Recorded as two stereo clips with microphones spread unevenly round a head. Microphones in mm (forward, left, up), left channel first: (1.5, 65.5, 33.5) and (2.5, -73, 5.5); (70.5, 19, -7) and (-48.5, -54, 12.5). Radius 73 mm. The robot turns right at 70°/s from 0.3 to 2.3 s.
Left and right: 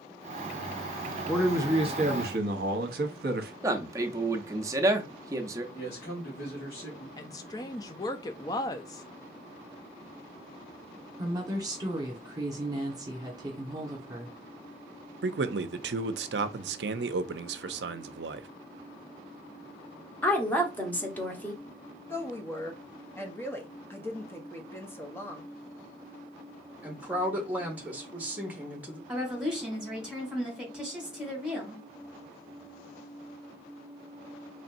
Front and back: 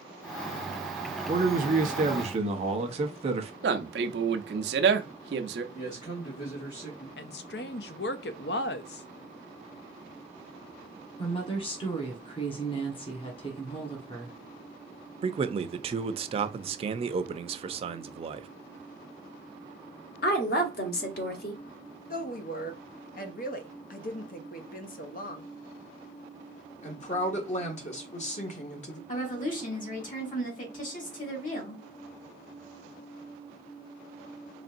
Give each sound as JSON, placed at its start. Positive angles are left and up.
{"t": 1.3, "sound": "a man speaking", "azimuth_deg": 175, "distance_m": 0.9}
{"t": 3.6, "sound": "a man speaking", "azimuth_deg": -160, "distance_m": 0.7}
{"t": 5.7, "sound": "a man speaking", "azimuth_deg": 70, "distance_m": 1.9}
{"t": 7.2, "sound": "a woman speaking", "azimuth_deg": 30, "distance_m": 0.5}
{"t": 11.2, "sound": "a woman speaking", "azimuth_deg": -25, "distance_m": 1.3}
{"t": 15.2, "sound": "a man speaking", "azimuth_deg": -100, "distance_m": 0.5}
{"t": 20.2, "sound": "a woman speaking", "azimuth_deg": 10, "distance_m": 1.1}
{"t": 22.1, "sound": "a woman speaking", "azimuth_deg": 30, "distance_m": 0.7}
{"t": 26.8, "sound": "a woman speaking", "azimuth_deg": -5, "distance_m": 1.1}
{"t": 29.1, "sound": "a woman speaking", "azimuth_deg": 0, "distance_m": 2.0}